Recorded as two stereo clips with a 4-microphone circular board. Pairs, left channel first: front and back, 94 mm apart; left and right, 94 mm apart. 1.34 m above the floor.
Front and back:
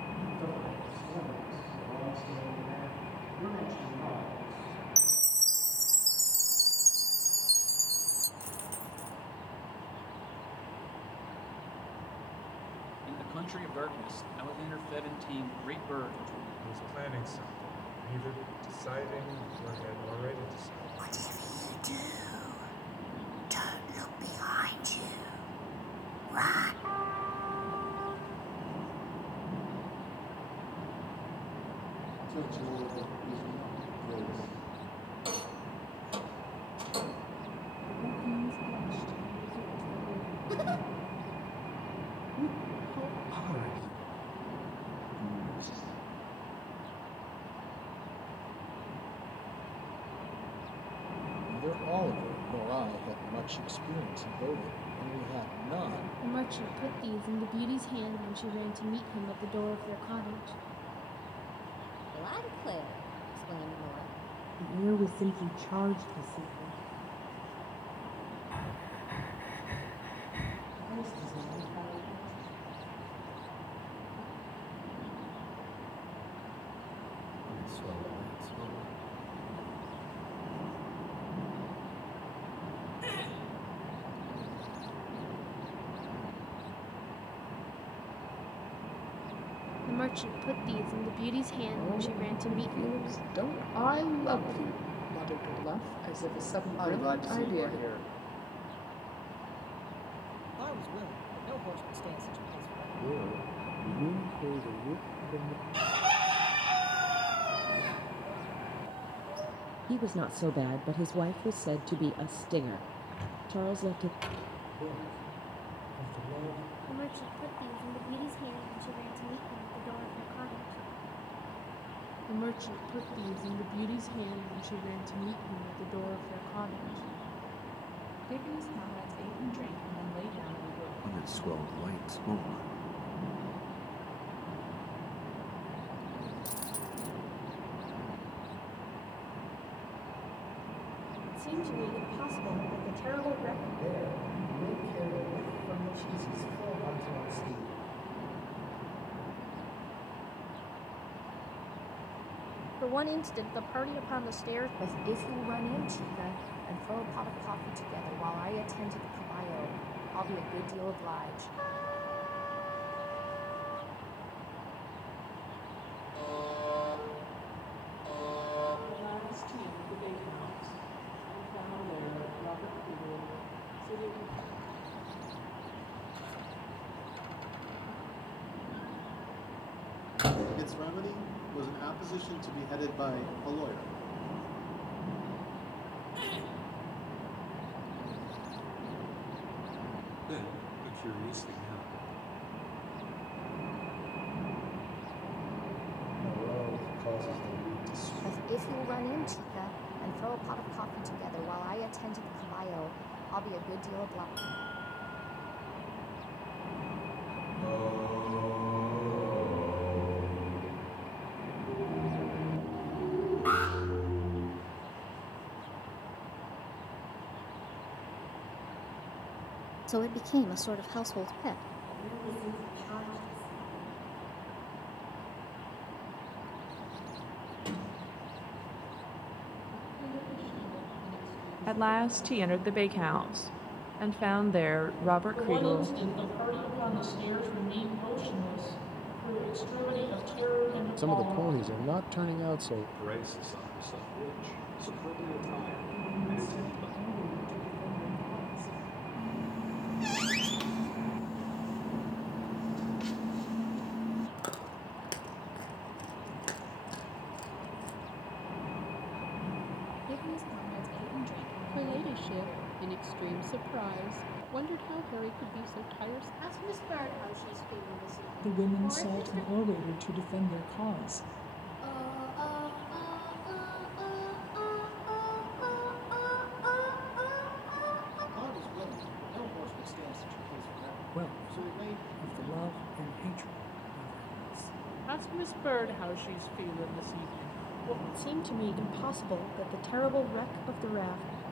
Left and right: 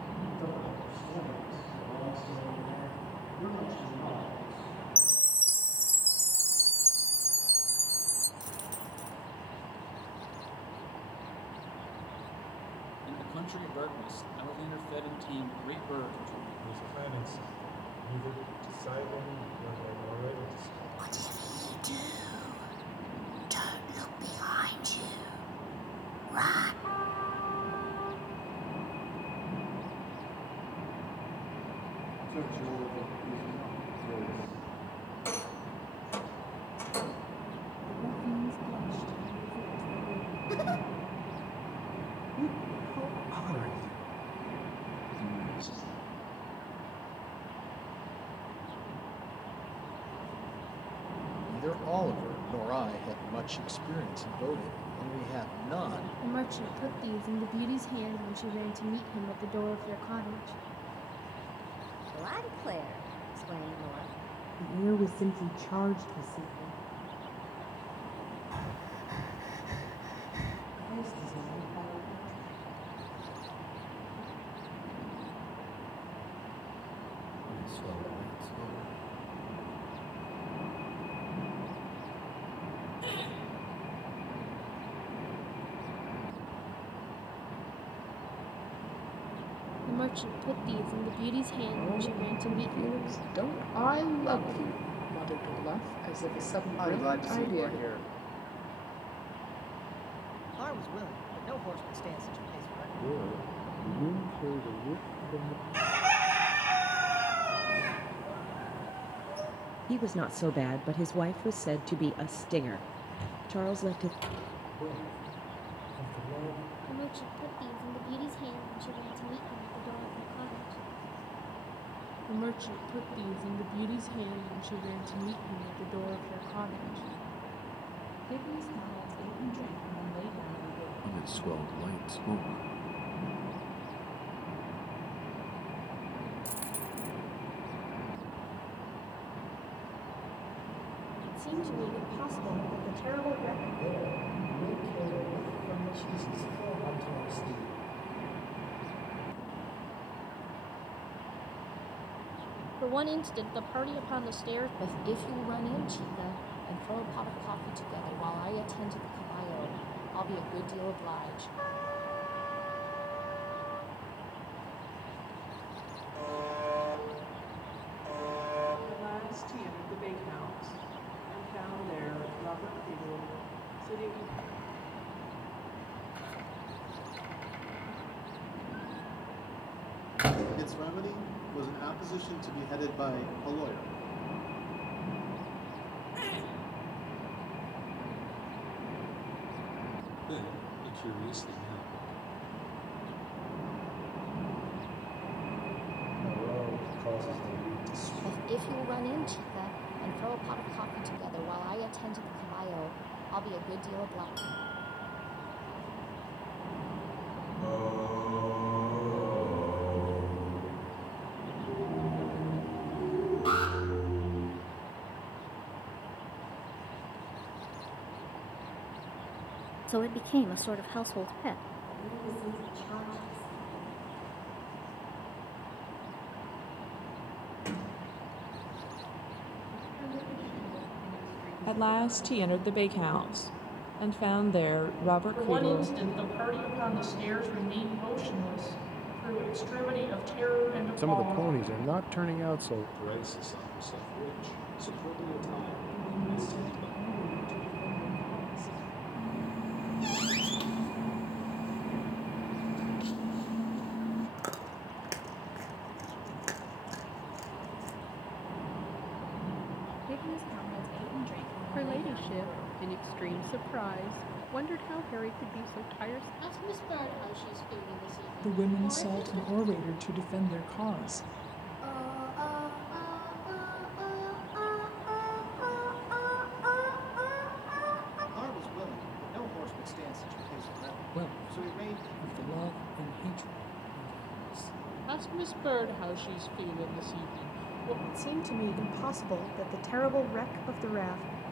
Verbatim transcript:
Country of darkness, Alexander fed and tamed great birds which were he was planning something, either deciding what he had already decided. Whatever you do, don't look behind you. Run. Neither Oliver nor I had much experience in boating, and we had none. The merchant put these in the beauty's hands when she ran to meet him at the door of their cottage. Well, I declare, exclaimed Nora. The air was simply charged with secret. The merchant put these in the beauty's hand when she ran to meet him. Don't I love you? Muttered Olaf, as if a sudden brilliant idea. Here. If I was willing, but no horse would stand such a place for that. Yeah, you mean to the roof from the... He was not so bad, but his wife was said to be a stinger. Charles left it. The merchant put these in the beauty's hand when she ran to meet him at the door of her cottage. The merchant put these in the beauty's hand when she ran to meet him at the door of their cottage. Gregory's pals ate and drank and then lay down and woke. It swelled light smoke. It seemed to me impossible that the terrible wreck there may carry away from which this is full unto our steed. For one instant, the party upon the stairs. But if you run in, Chica, and throw a pot of coffee together while I attend to the caballo, I'll be a good deal obliged. The lads turned the bakehouse and found there Robert Gould sitting. Its remedy was an opposition to be headed by a lawyer. Then, a curious thing happened. Moreau causes the wheat to swell. If you'll run in, Chica, and throw a pot of coffee together while I attend to the caballo, I'll be a good deal obliged. So it became a sort of household pet. At last he entered the bakehouse and found there Robert Kriegel. For one instant, the party upon the stairs remained motionless through extremity of terror and Some of the ponies are not turning out so. Grace is on herself rich, superbly attired. Her ladyship, in extreme surprise, wondered how Harry could be so tiresome. Ask Miss Bird how she's feeling this evening. The women sought an orator to defend their cause. Uh, uh, uh, uh, uh, uh, uh, uh, uh, I was willing, but no horse would stand such a place for that. Well, so we made with the love and hatred. Ask Miss Bird how she's feeling this evening. Well, it seemed to me impossible that the terrible wreck of the raft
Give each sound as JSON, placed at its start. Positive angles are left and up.
{"t": 0.4, "sound": "a man speaking", "azimuth_deg": 115, "distance_m": 9.0}
{"t": 5.0, "sound": "a chime", "azimuth_deg": 145, "distance_m": 0.7}
{"t": 8.4, "sound": "a dropped coin", "azimuth_deg": -120, "distance_m": 2.5}
{"t": 13.1, "sound": "a man speaking", "azimuth_deg": 80, "distance_m": 1.9}
{"t": 16.6, "sound": "a man speaking", "azimuth_deg": -95, "distance_m": 5.0}
{"t": 21.0, "sound": "whispering", "azimuth_deg": -130, "distance_m": 0.6}
{"t": 26.8, "sound": "a trumpet", "azimuth_deg": 120, "distance_m": 6.0}
{"t": 32.3, "sound": "a man speaking", "azimuth_deg": 20, "distance_m": 3.5}
{"t": 35.2, "sound": "a rattle", "azimuth_deg": 155, "distance_m": 1.6}
{"t": 37.9, "sound": "a woman speaking", "azimuth_deg": -135, "distance_m": 3.5}
{"t": 40.5, "sound": "a giggle", "azimuth_deg": 140, "distance_m": 1.8}
{"t": 42.4, "sound": "a man speaking", "azimuth_deg": -150, "distance_m": 1.4}
{"t": 45.2, "sound": "a man speaking", "azimuth_deg": 110, "distance_m": 8.0}
{"t": 51.5, "sound": "a man speaking", "azimuth_deg": 175, "distance_m": 1.7}
{"t": 56.2, "sound": "a woman speaking", "azimuth_deg": -140, "distance_m": 1.7}
{"t": 62.1, "sound": "a woman speaking", "azimuth_deg": -30, "distance_m": 1.1}
{"t": 64.6, "sound": "a woman speaking", "azimuth_deg": 135, "distance_m": 1.0}
{"t": 68.5, "sound": "breathing", "azimuth_deg": -60, "distance_m": 1.6}
{"t": 70.8, "sound": "a woman speaking", "azimuth_deg": 130, "distance_m": 7.0}
{"t": 77.5, "sound": "a man speaking", "azimuth_deg": 120, "distance_m": 6.5}
{"t": 83.0, "sound": "laughter", "azimuth_deg": 65, "distance_m": 7.5}
{"t": 89.9, "sound": "a woman speaking", "azimuth_deg": -100, "distance_m": 0.6}
{"t": 91.8, "sound": "a woman speaking", "azimuth_deg": 45, "distance_m": 2.5}
{"t": 96.8, "sound": "a man speaking", "azimuth_deg": 40, "distance_m": 1.5}
{"t": 100.6, "sound": "a man speaking", "azimuth_deg": 170, "distance_m": 1.3}
{"t": 103.0, "sound": "a man speaking", "azimuth_deg": 155, "distance_m": 0.9}
{"t": 105.7, "sound": "a bird", "azimuth_deg": -155, "distance_m": 1.5}
{"t": 109.9, "sound": "a woman speaking", "azimuth_deg": 170, "distance_m": 0.6}
{"t": 113.1, "sound": "a cupboard door", "azimuth_deg": 100, "distance_m": 7.0}
{"t": 114.8, "sound": "a man speaking", "azimuth_deg": 160, "distance_m": 4.5}
{"t": 116.9, "sound": "a woman speaking", "azimuth_deg": 65, "distance_m": 1.8}
{"t": 122.3, "sound": "a woman speaking", "azimuth_deg": -50, "distance_m": 1.8}
{"t": 128.3, "sound": "a woman speaking", "azimuth_deg": 85, "distance_m": 2.5}
{"t": 131.0, "sound": "a man speaking", "azimuth_deg": 55, "distance_m": 1.1}
{"t": 136.4, "sound": "a dropped coin", "azimuth_deg": -30, "distance_m": 1.3}
{"t": 141.3, "sound": "a woman speaking", "azimuth_deg": -120, "distance_m": 4.0}
{"t": 143.8, "sound": "a man speaking", "azimuth_deg": 115, "distance_m": 7.5}
{"t": 152.8, "sound": "a woman speaking", "azimuth_deg": -60, "distance_m": 0.5}
{"t": 154.8, "sound": "a woman speaking", "azimuth_deg": 115, "distance_m": 1.7}
{"t": 161.6, "sound": "a trumpet", "azimuth_deg": 45, "distance_m": 1.9}
{"t": 166.2, "sound": "a buzzer", "azimuth_deg": -25, "distance_m": 8.0}
{"t": 168.9, "sound": "a woman speaking", "azimuth_deg": 5, "distance_m": 4.0}
{"t": 174.3, "sound": "a door slam", "azimuth_deg": -160, "distance_m": 5.0}
{"t": 180.6, "sound": "a man speaking", "azimuth_deg": 45, "distance_m": 2.5}
{"t": 186.2, "sound": "laughter", "azimuth_deg": 150, "distance_m": 3.5}
{"t": 190.3, "sound": "a man speaking", "azimuth_deg": 115, "distance_m": 4.0}
{"t": 196.2, "sound": "a man speaking", "azimuth_deg": -35, "distance_m": 5.5}
{"t": 198.2, "sound": "a woman speaking", "azimuth_deg": -55, "distance_m": 1.0}
{"t": 204.4, "sound": "a bell", "azimuth_deg": -70, "distance_m": 1.9}
{"t": 207.6, "sound": "singing", "azimuth_deg": 35, "distance_m": 9.5}
{"t": 213.4, "sound": "an alarm", "azimuth_deg": 70, "distance_m": 9.5}
{"t": 219.9, "sound": "a woman speaking", "azimuth_deg": 25, "distance_m": 0.5}
{"t": 221.9, "sound": "a woman speaking", "azimuth_deg": 70, "distance_m": 7.5}
{"t": 227.7, "sound": "a sliding door", "azimuth_deg": -150, "distance_m": 4.5}
{"t": 230.0, "sound": "a woman speaking", "azimuth_deg": -15, "distance_m": 8.0}
{"t": 231.7, "sound": "a woman speaking", "azimuth_deg": 105, "distance_m": 0.8}
{"t": 235.3, "sound": "a woman speaking", "azimuth_deg": 0, "distance_m": 8.0}
{"t": 241.0, "sound": "a man speaking", "azimuth_deg": -160, "distance_m": 0.9}
{"t": 242.9, "sound": "a man speaking", "azimuth_deg": 105, "distance_m": 4.0}
{"t": 245.9, "sound": "a woman speaking", "azimuth_deg": 110, "distance_m": 2.5}
{"t": 249.2, "sound": "a squeak", "azimuth_deg": 85, "distance_m": 1.4}
{"t": 254.4, "sound": "chewing", "azimuth_deg": -35, "distance_m": 1.6}
{"t": 260.1, "sound": "a woman speaking", "azimuth_deg": -15, "distance_m": 2.5}
{"t": 261.8, "sound": "a woman speaking", "azimuth_deg": 165, "distance_m": 0.7}
{"t": 266.4, "sound": "a woman speaking", "azimuth_deg": 120, "distance_m": 3.0}
{"t": 268.4, "sound": "a woman speaking", "azimuth_deg": 5, "distance_m": 1.5}
{"t": 271.8, "sound": "singing", "azimuth_deg": -25, "distance_m": 4.5}
{"t": 278.4, "sound": "a man speaking", "azimuth_deg": 175, "distance_m": 3.5}
{"t": 281.1, "sound": "a man speaking", "azimuth_deg": 65, "distance_m": 1.4}
{"t": 285.1, "sound": "a woman speaking", "azimuth_deg": -65, "distance_m": 1.2}
{"t": 288.1, "sound": "a woman speaking", "azimuth_deg": 30, "distance_m": 1.2}